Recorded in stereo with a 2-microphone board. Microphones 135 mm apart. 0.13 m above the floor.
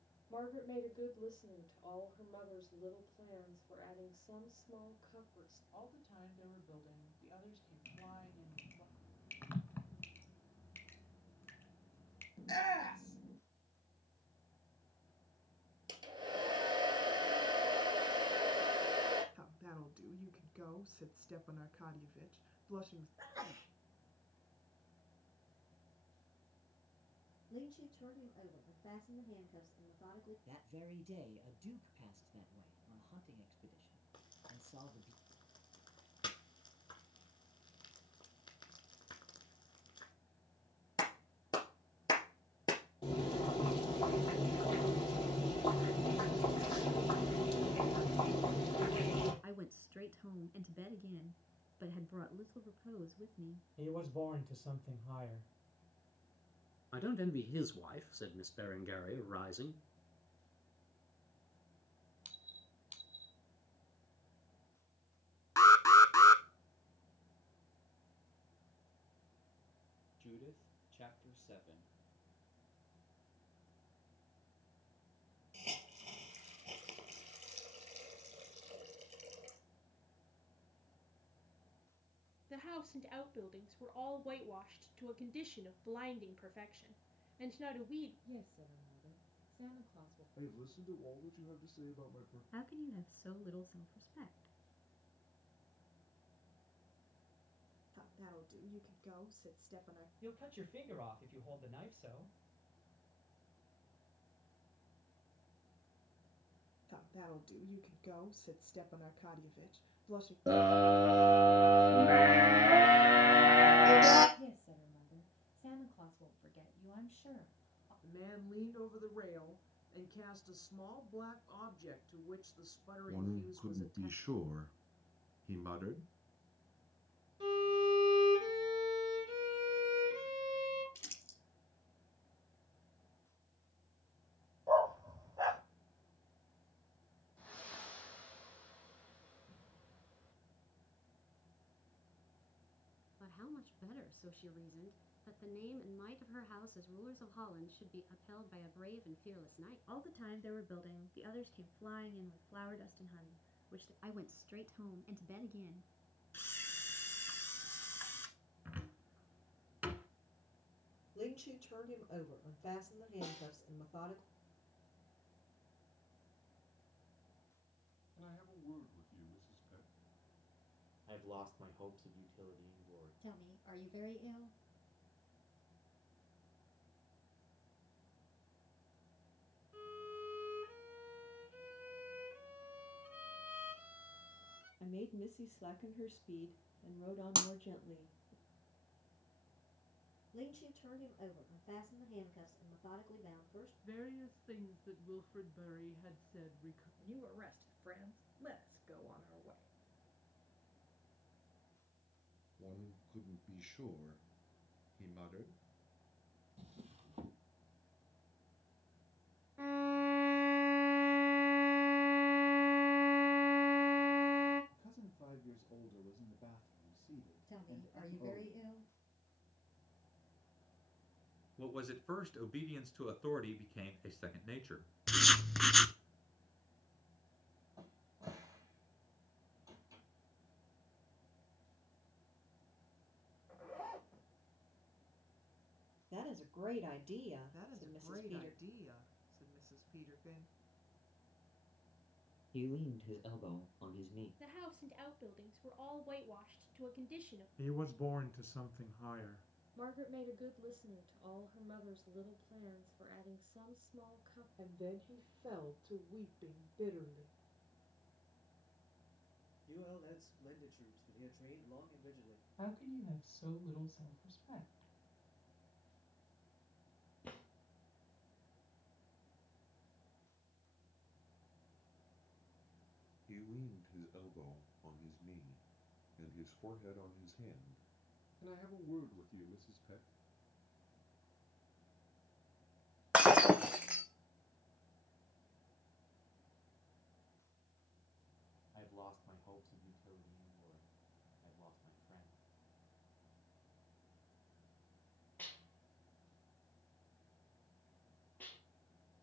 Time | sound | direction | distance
0.3 | a woman speaking | 35° left (ahead or behind) | 3.5 m
5.7 | a woman speaking | 50° left (ahead or behind) | 4.5 m
7.8 | dripping | 15° left (ahead or behind) | 1.5 m
12.4 | a shout | 30° left (ahead or behind) | 3 m
15.9 | a hair dryer | 40° right (ahead or behind) | 1.4 m
19.4 | a woman speaking | 10° right (ahead or behind) | 1.1 m
23.2 | a sneeze | 30° right (ahead or behind) | 2.0 m
27.5 | a woman speaking | 40° left (ahead or behind) | 2.5 m
30.5 | a man speaking | 55° right (ahead or behind) | 2.0 m
34.1 | frying | 40° left (ahead or behind) | 1.5 m
41.0 | a clap | 35° left (ahead or behind) | 2.5 m
43.0 | boiling | 40° left (ahead or behind) | 3.5 m
49.4 | a woman speaking | 15° right (ahead or behind) | 1.2 m
53.8 | a man speaking | centre (ahead or behind) | 3 m
56.9 | a man speaking | 20° left (ahead or behind) | 1.5 m
62.2 | a squeak | 70° right (ahead or behind) | 0.9 m
65.6 | an alarm | 25° left (ahead or behind) | 0.7 m
70.2 | a man speaking | 65° left (ahead or behind) | 3 m
75.5 | a hiss | 60° right (ahead or behind) | 3 m
82.5 | a woman speaking | 5° right (ahead or behind) | 2 m
88.2 | a woman speaking | 40° right (ahead or behind) | 2.5 m
90.4 | a man speaking | 35° left (ahead or behind) | 3 m
92.5 | a woman speaking | 15° left (ahead or behind) | 1.3 m
97.9 | a woman speaking | 40° right (ahead or behind) | 1.9 m
100.2 | a man speaking | 15° right (ahead or behind) | 3.5 m
106.9 | a woman speaking | 45° left (ahead or behind) | 2 m
110.5 | a scream | 30° right (ahead or behind) | 2 m
114.4 | a woman speaking | 60° left (ahead or behind) | 4.5 m
118.0 | a woman speaking | 30° left (ahead or behind) | 1.5 m
123.1 | a man speaking | 20° right (ahead or behind) | 1.1 m
127.4 | a violin | 40° right (ahead or behind) | 2.5 m
130.9 | crumpling | 20° left (ahead or behind) | 3 m
134.7 | a dog barking | 30° right (ahead or behind) | 1.0 m
137.4 | breathing | 10° left (ahead or behind) | 1.6 m
143.2 | a woman speaking | 15° left (ahead or behind) | 1.4 m
149.9 | a woman speaking | 15° left (ahead or behind) | 1.5 m
154.0 | a woman speaking | 15° right (ahead or behind) | 1.0 m
156.3 | a camera shutter | 20° left (ahead or behind) | 1.2 m
158.7 | a cupboard door | 15° right (ahead or behind) | 1.3 m
161.2 | a woman speaking | 55° left (ahead or behind) | 4 m
163.2 | a snare drum | 60° left (ahead or behind) | 4 m
168.2 | a man speaking | 60° left (ahead or behind) | 4.5 m
171.1 | a man speaking | 40° right (ahead or behind) | 3 m
173.2 | a woman speaking | 40° left (ahead or behind) | 2.5 m
179.7 | a violin | 15° right (ahead or behind) | 1.6 m
184.8 | a woman speaking | 65° left (ahead or behind) | 3 m
187.3 | breaking glass | 35° right (ahead or behind) | 0.7 m
190.3 | a woman speaking | 65° left (ahead or behind) | 3.5 m
193.8 | a woman speaking | 10° left (ahead or behind) | 1.3 m
197.0 | a woman speaking | 15° right (ahead or behind) | 2 m
202.6 | a man speaking | 5° right (ahead or behind) | 1.6 m
206.6 | a drawer | 55° right (ahead or behind) | 1.1 m
209.6 | a violin | 15° right (ahead or behind) | 1.6 m
214.7 | a man speaking | 30° left (ahead or behind) | 3.5 m
217.5 | a woman speaking | 30° left (ahead or behind) | 3 m
221.6 | a man speaking | centre (ahead or behind) | 1.8 m
225.1 | writing | centre (ahead or behind) | 0.5 m
227.8 | a cupboard door | 25° right (ahead or behind) | 1.4 m
233.5 | a zipper | 10° left (ahead or behind) | 2 m
236.1 | a woman speaking | 50° right (ahead or behind) | 3 m
237.5 | a woman speaking | 20° right (ahead or behind) | 1.7 m
242.5 | a man speaking | 50° left (ahead or behind) | 3 m
244.4 | a woman speaking | 10° right (ahead or behind) | 2 m
247.6 | a man speaking | 20° left (ahead or behind) | 1.7 m
249.8 | a woman speaking | 40° right (ahead or behind) | 1.9 m
254.6 | a woman speaking | 35° right (ahead or behind) | 3 m
259.7 | a man speaking | 30° left (ahead or behind) | 3 m
262.6 | a woman speaking | 45° left (ahead or behind) | 4.5 m
267.2 | a drawer | 10° left (ahead or behind) | 1.9 m
273.3 | a man speaking | 25° left (ahead or behind) | 2 m
278.4 | a man speaking | 45° left (ahead or behind) | 2.5 m
283.1 | breaking glass | 10° right (ahead or behind) | 1.5 m
288.7 | a man speaking | 30° left (ahead or behind) | 3.5 m
295.4 | dishes clattering | 15° left (ahead or behind) | 2.5 m